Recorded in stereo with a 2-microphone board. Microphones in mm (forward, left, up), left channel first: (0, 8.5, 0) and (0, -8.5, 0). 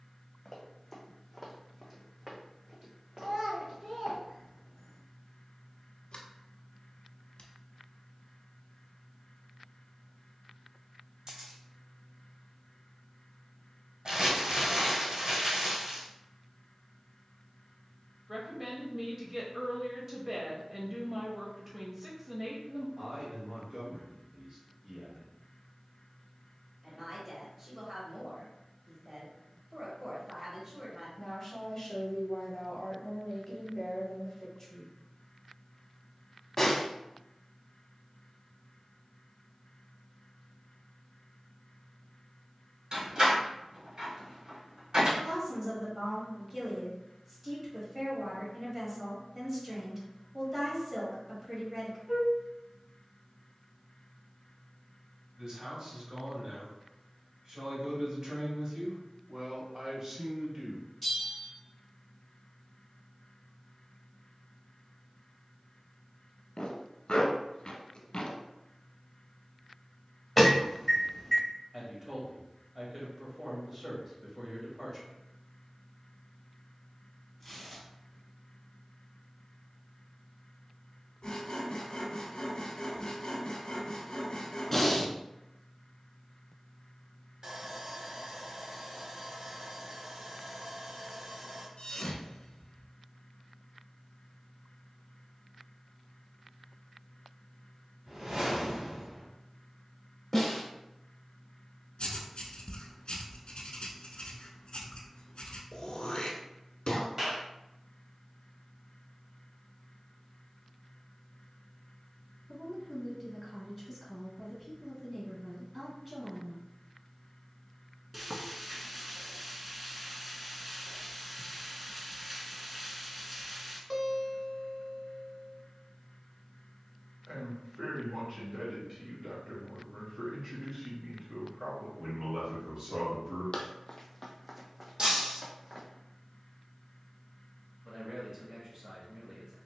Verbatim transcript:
Recommended me to get earlier to bed and do my work between six and eight in the morning. I and Montgomery, he's, he added. And my debt, she will have more, he said, for of course I have insured my... Now shall I show thee why thou art more naked and bare than the fig tree. Blossoms of the balm of Gilead, steeped with fair water in a vessel, then strained, will dye silk a pretty red color. This house is gone now. Shall I go to the train with you? Well, I have seen the Duke. Had you told me, I could have performed the service before your departure. The woman who lived in the cottage was called by the people of the neighborhood Aunt Joanna. I'm very much indebted to you, Doctor Mortimer, for introducing me to a problem. When Malefico saw the bird... But I rarely took exercise merely as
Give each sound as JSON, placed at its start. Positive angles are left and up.
{"t": 0.5, "sound": "running footsteps", "side_deg": 25, "distance_m": 1.1}
{"t": 3.2, "sound": "a child speaking", "side_deg": -45, "distance_m": 1.6}
{"t": 6.1, "sound": "a sliding door", "side_deg": 75, "distance_m": 0.5}
{"t": 11.3, "sound": "a camera shutter", "side_deg": -45, "distance_m": 1.9}
{"t": 14.1, "sound": "crumpling", "side_deg": -60, "distance_m": 1.7}
{"t": 18.3, "sound": "a woman speaking", "side_deg": -15, "distance_m": 0.9}
{"t": 23.0, "sound": "a man speaking", "side_deg": -45, "distance_m": 1.2}
{"t": 26.8, "sound": "a woman speaking", "side_deg": -10, "distance_m": 0.9}
{"t": 31.2, "sound": "a woman speaking", "side_deg": 30, "distance_m": 1.5}
{"t": 36.6, "sound": "a snare drum", "side_deg": 20, "distance_m": 0.7}
{"t": 42.9, "sound": "a door slam", "side_deg": -45, "distance_m": 1.2}
{"t": 45.2, "sound": "a woman speaking", "side_deg": -15, "distance_m": 1.4}
{"t": 52.1, "sound": "a flute", "side_deg": -75, "distance_m": 1.5}
{"t": 55.4, "sound": "a man speaking", "side_deg": -45, "distance_m": 1.6}
{"t": 59.3, "sound": "a man speaking", "side_deg": -35, "distance_m": 1.2}
{"t": 61.0, "sound": "a bell", "side_deg": 5, "distance_m": 1.2}
{"t": 66.6, "sound": "a zipper", "side_deg": 65, "distance_m": 1.1}
{"t": 70.4, "sound": "an alarm", "side_deg": 5, "distance_m": 1.0}
{"t": 71.7, "sound": "a man speaking", "side_deg": -20, "distance_m": 1.1}
{"t": 77.4, "sound": "tearing paper", "side_deg": 10, "distance_m": 1.0}
{"t": 81.2, "sound": "sawing", "side_deg": 60, "distance_m": 0.9}
{"t": 84.7, "sound": "breathing", "side_deg": 15, "distance_m": 0.7}
{"t": 87.4, "sound": "sawing", "side_deg": -40, "distance_m": 0.6}
{"t": 91.8, "sound": "a thud", "side_deg": 70, "distance_m": 0.8}
{"t": 98.1, "sound": "a whoosh", "side_deg": -50, "distance_m": 1.7}
{"t": 100.3, "sound": "a snare drum", "side_deg": 15, "distance_m": 1.2}
{"t": 102.0, "sound": "writing", "side_deg": 75, "distance_m": 0.5}
{"t": 105.7, "sound": "throat clearing", "side_deg": 65, "distance_m": 0.7}
{"t": 107.2, "sound": "a clap", "side_deg": -30, "distance_m": 1.5}
{"t": 112.5, "sound": "a woman speaking", "side_deg": -15, "distance_m": 1.3}
{"t": 118.1, "sound": "frying", "side_deg": -10, "distance_m": 0.6}
{"t": 123.9, "sound": "a guitar", "side_deg": -15, "distance_m": 0.7}
{"t": 127.3, "sound": "a man speaking", "side_deg": -20, "distance_m": 1.1}
{"t": 132.0, "sound": "a man speaking", "side_deg": -45, "distance_m": 1.4}
{"t": 133.5, "sound": "running footsteps", "side_deg": 60, "distance_m": 0.6}
{"t": 135.0, "sound": "breaking glass", "side_deg": -55, "distance_m": 1.9}
{"t": 137.8, "sound": "a man speaking", "side_deg": -20, "distance_m": 0.9}